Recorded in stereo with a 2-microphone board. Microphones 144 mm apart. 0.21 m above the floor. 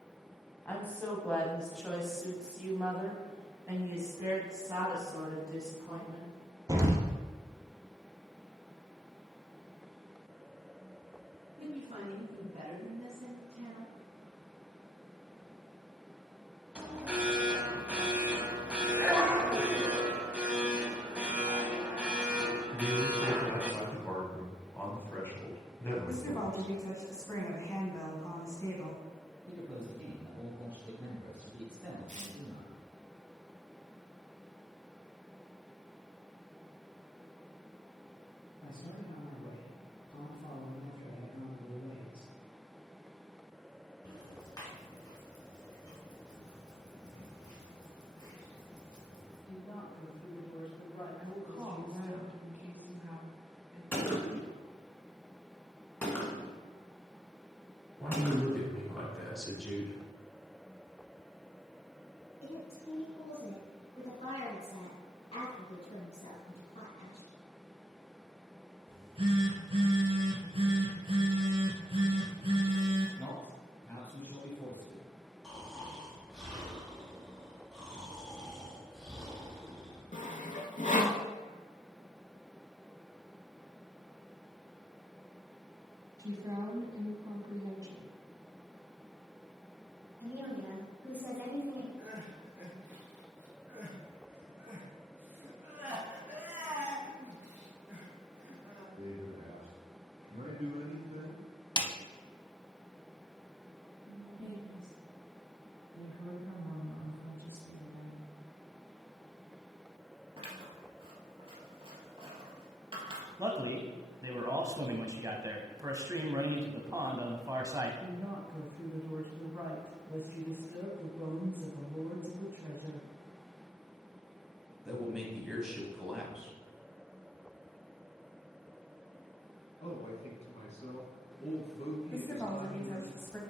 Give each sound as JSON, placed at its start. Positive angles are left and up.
{"t": 0.7, "sound": "a woman speaking", "side_deg": 15, "distance_m": 1.7}
{"t": 6.7, "sound": "an explosion", "side_deg": -25, "distance_m": 1.0}
{"t": 11.6, "sound": "a woman speaking", "side_deg": -55, "distance_m": 1.9}
{"t": 16.8, "sound": "an alarm", "side_deg": -10, "distance_m": 0.9}
{"t": 22.7, "sound": "a man speaking", "side_deg": 15, "distance_m": 1.5}
{"t": 26.1, "sound": "a woman speaking", "side_deg": 25, "distance_m": 1.9}
{"t": 29.5, "sound": "a man speaking", "side_deg": -15, "distance_m": 2.0}
{"t": 32.1, "sound": "tearing paper", "side_deg": -60, "distance_m": 0.7}
{"t": 38.6, "sound": "a man speaking", "side_deg": 50, "distance_m": 2.0}
{"t": 44.0, "sound": "ticking", "side_deg": 25, "distance_m": 2.5}
{"t": 49.5, "sound": "a woman speaking", "side_deg": 35, "distance_m": 1.2}
{"t": 51.2, "sound": "a woman speaking", "side_deg": -10, "distance_m": 1.7}
{"t": 53.9, "sound": "a gunshot", "side_deg": 15, "distance_m": 1.7}
{"t": 58.0, "sound": "a man speaking", "side_deg": 0, "distance_m": 2.5}
{"t": 62.4, "sound": "a woman speaking", "side_deg": 50, "distance_m": 2.5}
{"t": 68.9, "sound": "a phone buzzing", "side_deg": -40, "distance_m": 1.6}
{"t": 73.2, "sound": "a man speaking", "side_deg": 10, "distance_m": 1.5}
{"t": 75.4, "sound": "snoring", "side_deg": 0, "distance_m": 2.0}
{"t": 80.1, "sound": "sawing", "side_deg": 60, "distance_m": 0.8}
{"t": 86.2, "sound": "a woman speaking", "side_deg": -25, "distance_m": 1.1}
{"t": 90.2, "sound": "a woman speaking", "side_deg": -5, "distance_m": 1.8}
{"t": 92.0, "sound": "crying", "side_deg": -15, "distance_m": 1.7}
{"t": 99.0, "sound": "a man speaking", "side_deg": -45, "distance_m": 3.0}
{"t": 101.8, "sound": "a snare drum", "side_deg": 30, "distance_m": 0.6}
{"t": 104.1, "sound": "a woman speaking", "side_deg": 20, "distance_m": 2.0}
{"t": 110.4, "sound": "scissors", "side_deg": -40, "distance_m": 1.4}
{"t": 113.4, "sound": "a man speaking", "side_deg": -25, "distance_m": 1.0}
{"t": 118.0, "sound": "a woman speaking", "side_deg": -15, "distance_m": 1.5}
{"t": 124.8, "sound": "a man speaking", "side_deg": -5, "distance_m": 1.5}
{"t": 129.8, "sound": "a man speaking", "side_deg": 50, "distance_m": 1.7}
{"t": 132.1, "sound": "a woman speaking", "side_deg": 15, "distance_m": 1.0}